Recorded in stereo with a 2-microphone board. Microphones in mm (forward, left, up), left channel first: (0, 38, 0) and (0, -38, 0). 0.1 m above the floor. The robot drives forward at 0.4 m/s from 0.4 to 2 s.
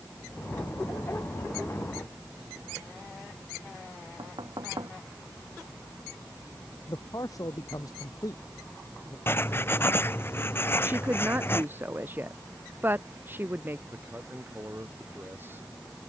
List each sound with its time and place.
4.2 s knocking: 85° right
6.9 s a man speaking: 55° left (ahead or behind)
9.3 s writing: 35° left (ahead or behind)
10.8 s a woman speaking: 30° right (ahead or behind)
13.9 s a man speaking: 30° right (ahead or behind)